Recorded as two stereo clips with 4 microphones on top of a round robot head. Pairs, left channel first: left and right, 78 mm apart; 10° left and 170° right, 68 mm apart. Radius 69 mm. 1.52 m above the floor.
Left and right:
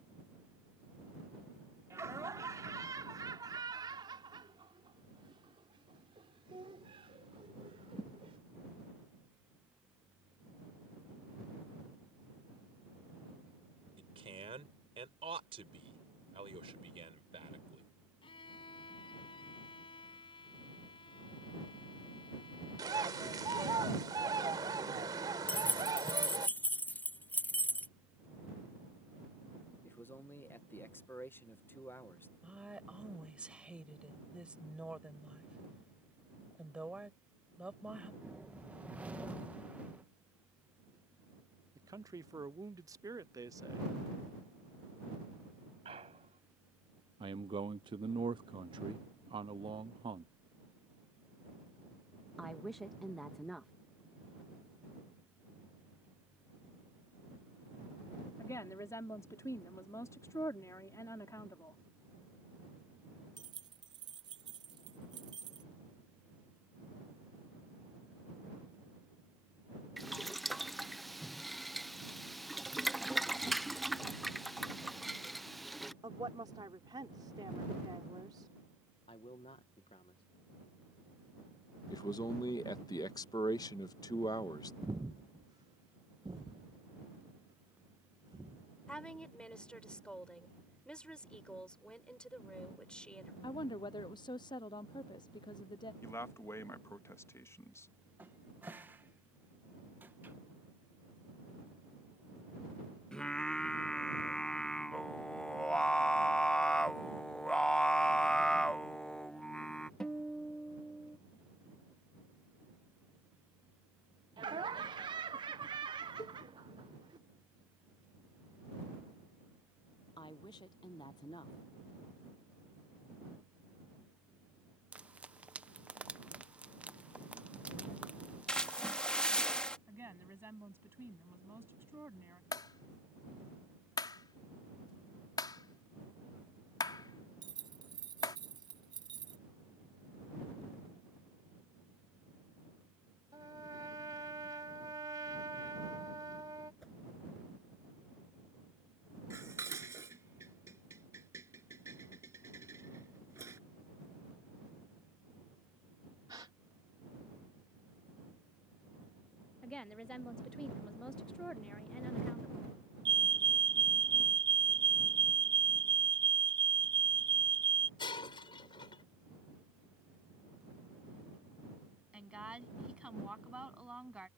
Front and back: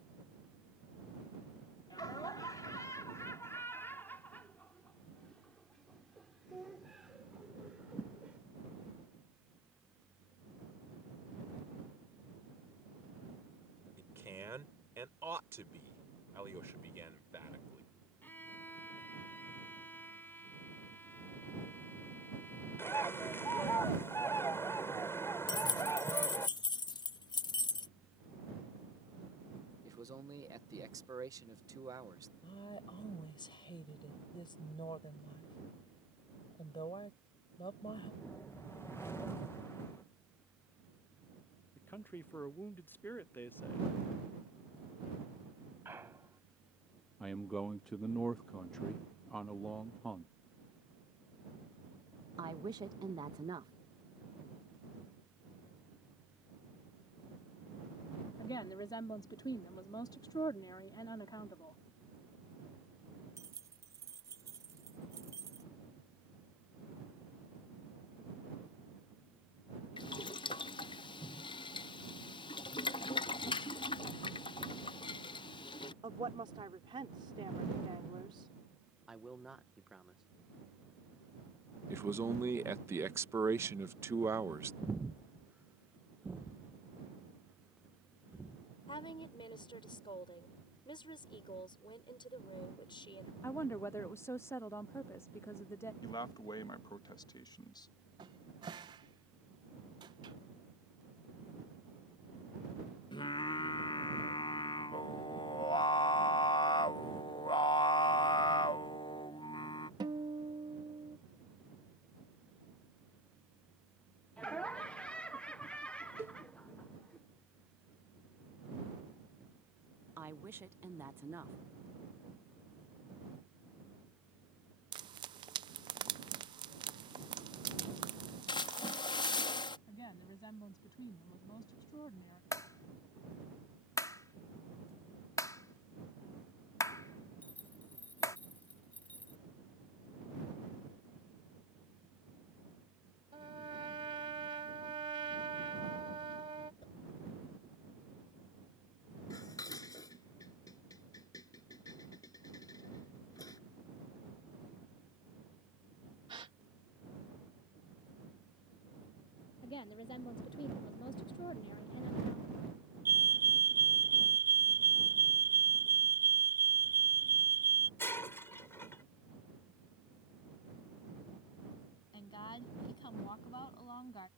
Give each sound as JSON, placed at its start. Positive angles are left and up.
{"t": 1.9, "sound": "laughter", "azimuth_deg": -35}
{"t": 7.9, "sound": "a thud", "azimuth_deg": 60}
{"t": 14.0, "sound": "a man speaking", "azimuth_deg": -105}
{"t": 18.2, "sound": "a violin", "azimuth_deg": 75}
{"t": 22.8, "sound": "a bird", "azimuth_deg": -55}
{"t": 25.5, "sound": "keys jangling", "azimuth_deg": 25}
{"t": 29.9, "sound": "a man speaking", "azimuth_deg": 155}
{"t": 32.4, "sound": "a woman speaking", "azimuth_deg": -15}
{"t": 38.2, "sound": "a whoosh", "azimuth_deg": -30}
{"t": 41.8, "sound": "a man speaking", "azimuth_deg": -50}
{"t": 45.9, "sound": "a clunk", "azimuth_deg": -100}
{"t": 47.2, "sound": "a man speaking", "azimuth_deg": -70}
{"t": 52.4, "sound": "a woman speaking", "azimuth_deg": 180}
{"t": 58.4, "sound": "a woman speaking", "azimuth_deg": 40}
{"t": 63.4, "sound": "keys jangling", "azimuth_deg": -115}
{"t": 70.0, "sound": "boiling", "azimuth_deg": 0}
{"t": 76.0, "sound": "a woman speaking", "azimuth_deg": -140}
{"t": 79.1, "sound": "a man speaking", "azimuth_deg": 110}
{"t": 81.9, "sound": "a man speaking", "azimuth_deg": 140}
{"t": 84.8, "sound": "breathing", "azimuth_deg": -100}
{"t": 88.9, "sound": "a woman speaking", "azimuth_deg": 10}
{"t": 93.4, "sound": "a woman speaking", "azimuth_deg": 65}
{"t": 96.0, "sound": "a man speaking", "azimuth_deg": 35}
{"t": 98.2, "sound": "a cupboard door", "azimuth_deg": -160}
{"t": 103.1, "sound": "singing", "azimuth_deg": 10}
{"t": 110.0, "sound": "a guitar", "azimuth_deg": 175}
{"t": 114.4, "sound": "laughter", "azimuth_deg": -65}
{"t": 116.2, "sound": "a cowbell", "azimuth_deg": 135}
{"t": 120.2, "sound": "a woman speaking", "azimuth_deg": 140}
{"t": 124.9, "sound": "frying", "azimuth_deg": -165}
{"t": 128.5, "sound": "a splash", "azimuth_deg": 10}
{"t": 129.9, "sound": "a woman speaking", "azimuth_deg": -30}
{"t": 132.5, "sound": "a clap", "azimuth_deg": 55}
{"t": 137.4, "sound": "keys jangling", "azimuth_deg": -60}
{"t": 143.3, "sound": "a trumpet", "azimuth_deg": -145}
{"t": 146.8, "sound": "a whoosh", "azimuth_deg": 0}
{"t": 149.3, "sound": "dishes clattering", "azimuth_deg": -35}
{"t": 156.3, "sound": "a gasp", "azimuth_deg": -145}
{"t": 159.6, "sound": "a woman speaking", "azimuth_deg": 10}
{"t": 163.1, "sound": "a fire alarm", "azimuth_deg": -115}
{"t": 168.0, "sound": "breaking glass", "azimuth_deg": 70}
{"t": 172.1, "sound": "a woman speaking", "azimuth_deg": -15}